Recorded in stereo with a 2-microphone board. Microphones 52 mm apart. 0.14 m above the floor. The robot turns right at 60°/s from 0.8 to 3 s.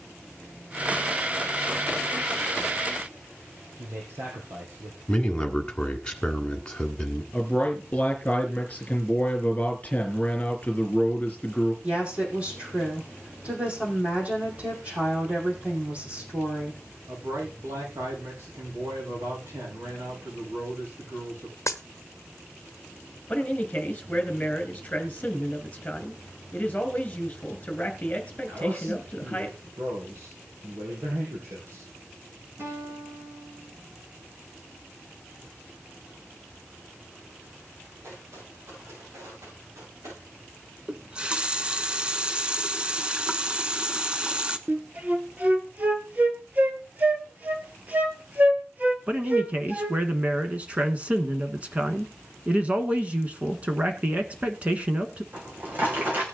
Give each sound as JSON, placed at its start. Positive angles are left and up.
{"t": 3.8, "sound": "a man speaking", "side_deg": -70, "distance_m": 3.0}
{"t": 5.1, "sound": "a man speaking", "side_deg": 15, "distance_m": 1.5}
{"t": 7.3, "sound": "a man speaking", "side_deg": 30, "distance_m": 3.5}
{"t": 11.8, "sound": "a woman speaking", "side_deg": -30, "distance_m": 5.0}
{"t": 17.1, "sound": "a man speaking", "side_deg": -70, "distance_m": 10.0}
{"t": 21.7, "sound": "a dropped coin", "side_deg": 75, "distance_m": 0.9}
{"t": 23.3, "sound": "a man speaking", "side_deg": 30, "distance_m": 2.5}
{"t": 28.5, "sound": "a man speaking", "side_deg": -70, "distance_m": 5.0}
{"t": 32.6, "sound": "a guitar", "side_deg": -55, "distance_m": 7.5}
{"t": 38.0, "sound": "footsteps", "side_deg": -65, "distance_m": 9.0}
{"t": 40.9, "sound": "a running tap", "side_deg": -20, "distance_m": 0.7}
{"t": 44.7, "sound": "a flute", "side_deg": -30, "distance_m": 1.3}
{"t": 49.1, "sound": "a man speaking", "side_deg": -25, "distance_m": 1.3}
{"t": 55.3, "sound": "a drawer", "side_deg": -35, "distance_m": 3.0}